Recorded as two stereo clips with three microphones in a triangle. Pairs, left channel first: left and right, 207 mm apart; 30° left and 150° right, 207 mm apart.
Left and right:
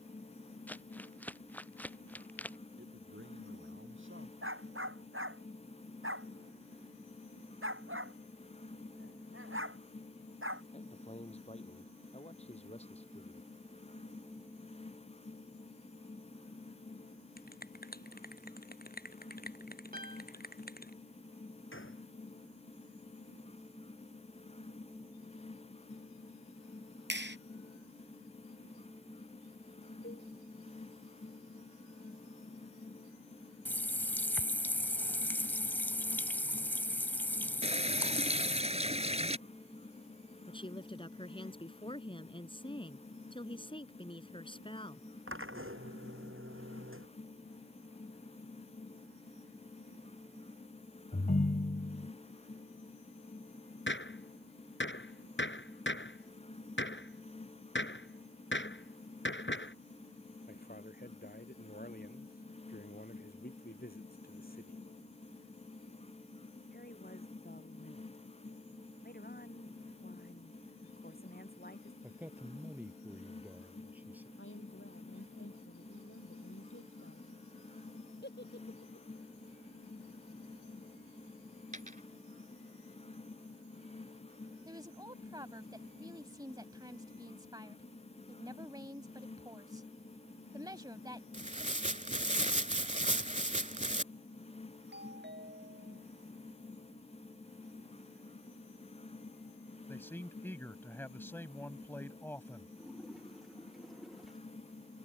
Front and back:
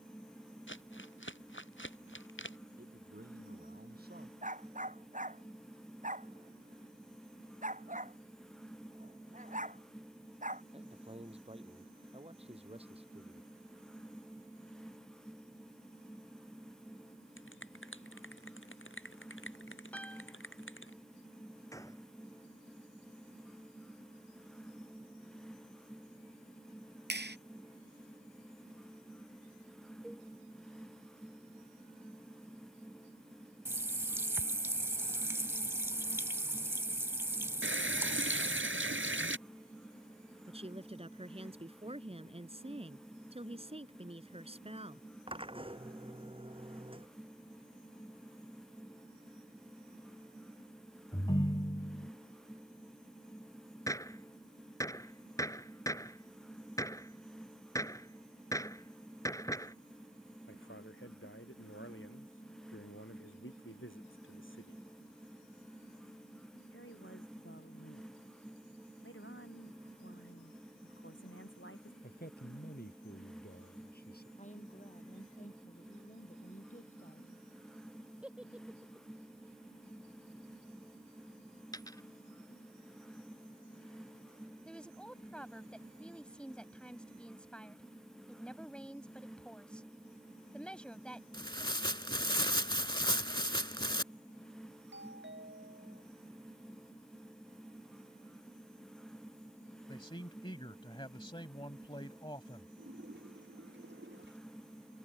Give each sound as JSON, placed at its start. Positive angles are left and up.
{"t": 0.7, "sound": "crumpling", "azimuth_deg": 5}
{"t": 2.8, "sound": "a man speaking", "azimuth_deg": -110}
{"t": 4.4, "sound": "a dog barking", "azimuth_deg": -100}
{"t": 10.7, "sound": "a man speaking", "azimuth_deg": 150}
{"t": 17.4, "sound": "a finger snap", "azimuth_deg": 45}
{"t": 19.9, "sound": "a piano", "azimuth_deg": -55}
{"t": 21.7, "sound": "a gunshot", "azimuth_deg": 105}
{"t": 27.1, "sound": "a clap", "azimuth_deg": -120}
{"t": 30.0, "sound": "a cowbell", "azimuth_deg": 120}
{"t": 33.6, "sound": "a running tap", "azimuth_deg": 155}
{"t": 37.6, "sound": "a running tap", "azimuth_deg": -150}
{"t": 40.5, "sound": "a woman speaking", "azimuth_deg": 150}
{"t": 45.3, "sound": "a drill", "azimuth_deg": -85}
{"t": 51.1, "sound": "a ringtone", "azimuth_deg": 80}
{"t": 53.9, "sound": "a gunshot", "azimuth_deg": 105}
{"t": 60.5, "sound": "a man speaking", "azimuth_deg": 45}
{"t": 66.7, "sound": "a woman speaking", "azimuth_deg": 50}
{"t": 72.0, "sound": "a man speaking", "azimuth_deg": -10}
{"t": 74.4, "sound": "a woman speaking", "azimuth_deg": 85}
{"t": 78.2, "sound": "a giggle", "azimuth_deg": 125}
{"t": 81.7, "sound": "a dropped coin", "azimuth_deg": -40}
{"t": 84.7, "sound": "a woman speaking", "azimuth_deg": -50}
{"t": 91.3, "sound": "tearing paper", "azimuth_deg": -40}
{"t": 94.9, "sound": "a doorbell", "azimuth_deg": -125}
{"t": 99.9, "sound": "a man speaking", "azimuth_deg": 25}
{"t": 102.8, "sound": "a splash", "azimuth_deg": 180}